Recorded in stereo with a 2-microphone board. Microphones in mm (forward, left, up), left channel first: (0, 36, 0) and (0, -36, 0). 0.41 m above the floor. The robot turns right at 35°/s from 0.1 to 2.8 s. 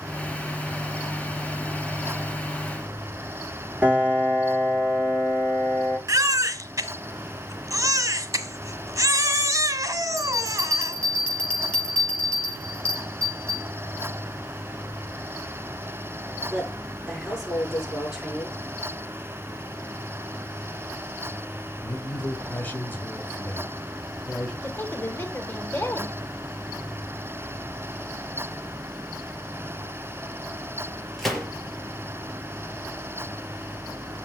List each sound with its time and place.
3.8 s a piano: 15° right (ahead or behind), 4 m
6.1 s a baby crying: 50° right (ahead or behind), 1.4 m
10.2 s a bell: 15° left (ahead or behind), 4 m
16.5 s a woman speaking: 10° right (ahead or behind), 8 m
21.8 s a man speaking: 25° left (ahead or behind), 1.7 m
24.6 s a woman speaking: 30° left (ahead or behind), 1.6 m
31.2 s a gunshot: 5° left (ahead or behind), 4.5 m